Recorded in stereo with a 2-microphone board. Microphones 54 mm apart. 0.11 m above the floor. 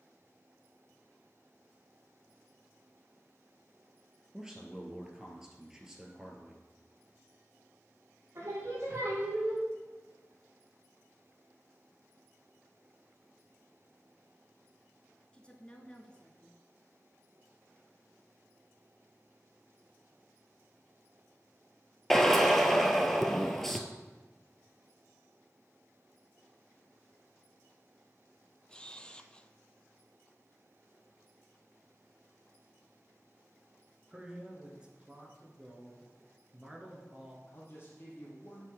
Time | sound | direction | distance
4.3 | a man speaking | 10° right (ahead or behind) | 2.0 m
8.3 | singing | 50° right (ahead or behind) | 4 m
15.3 | a woman speaking | 20° left (ahead or behind) | 1.2 m
22.1 | a drill | 5° left (ahead or behind) | 1.0 m
28.7 | a camera shutter | 15° left (ahead or behind) | 0.6 m
34.1 | a man speaking | 15° right (ahead or behind) | 1.8 m
37.5 | a man speaking | 45° left (ahead or behind) | 3.5 m